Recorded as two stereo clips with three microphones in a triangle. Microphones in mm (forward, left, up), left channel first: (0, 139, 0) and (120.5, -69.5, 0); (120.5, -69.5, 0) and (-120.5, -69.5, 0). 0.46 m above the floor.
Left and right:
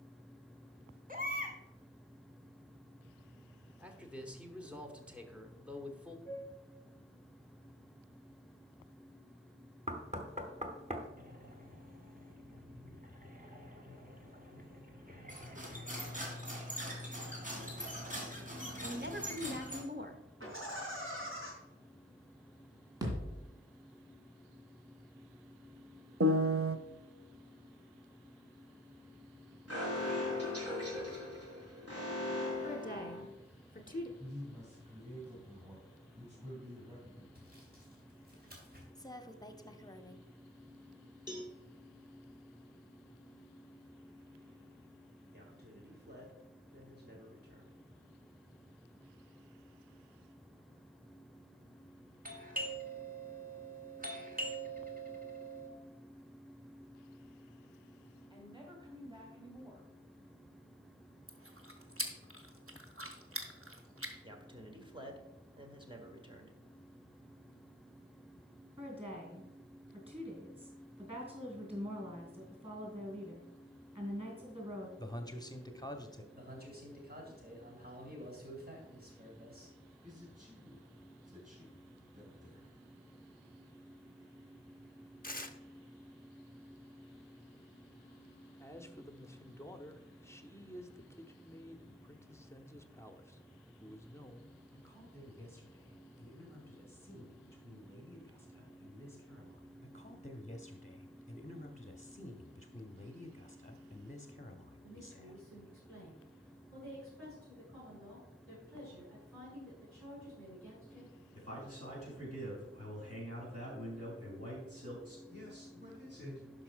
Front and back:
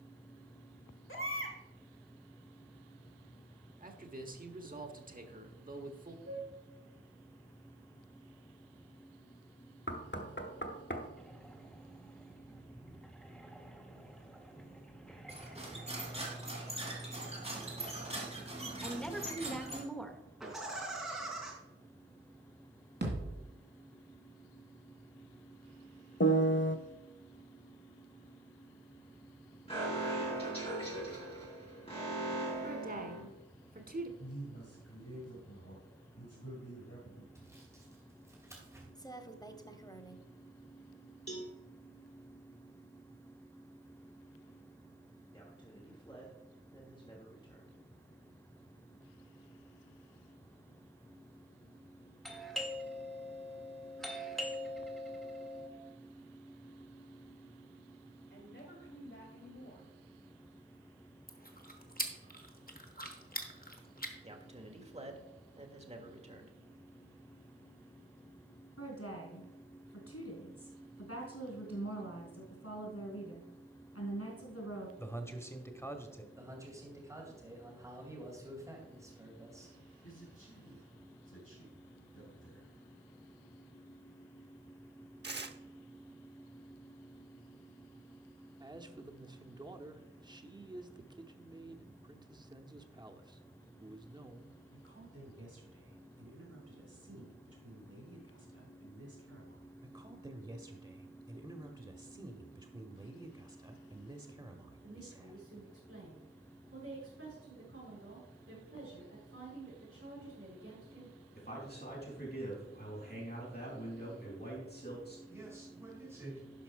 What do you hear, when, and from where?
1.1 s a baby crying: 10° right, 1.6 m
3.8 s a man speaking: 145° right, 1.3 m
6.2 s a flute: 165° right, 5.5 m
9.9 s knocking: 5° right, 1.0 m
11.2 s breathing: 85° right, 1.4 m
15.3 s cutlery clinking: 115° right, 2.5 m
18.8 s a woman speaking: 85° right, 1.1 m
20.4 s laughter: 90° right, 4 m
23.0 s a thud: 135° right, 2.5 m
26.2 s a piano: 40° right, 0.5 m
29.7 s an alarm: 65° right, 4 m
32.6 s a woman speaking: 155° left, 1.4 m
34.2 s a man speaking: straight ahead, 2.5 m
37.4 s sawing: 105° right, 3 m
39.0 s a woman speaking: 60° left, 0.9 m
41.3 s a cowbell: 15° left, 2.5 m
45.3 s a man speaking: 65° right, 1.5 m
52.2 s a doorbell: 90° right, 1.7 m
58.3 s a woman speaking: 5° left, 1.8 m
61.3 s chewing: 50° right, 1.2 m
64.2 s a man speaking: 125° right, 1.5 m
68.8 s a woman speaking: 5° left, 3.5 m
75.0 s a man speaking: 65° left, 0.8 m
76.3 s a man speaking: 105° right, 2.5 m
80.0 s a man speaking: 5° right, 4 m
85.2 s tearing paper: 160° left, 0.7 m
88.6 s a man speaking: 175° left, 0.7 m
94.7 s a woman speaking: 160° right, 3.5 m
99.8 s a woman speaking: 130° left, 0.8 m
104.8 s a woman speaking: 150° right, 5.5 m
111.3 s a man speaking: 45° right, 4 m
115.3 s a man speaking: 100° right, 4.5 m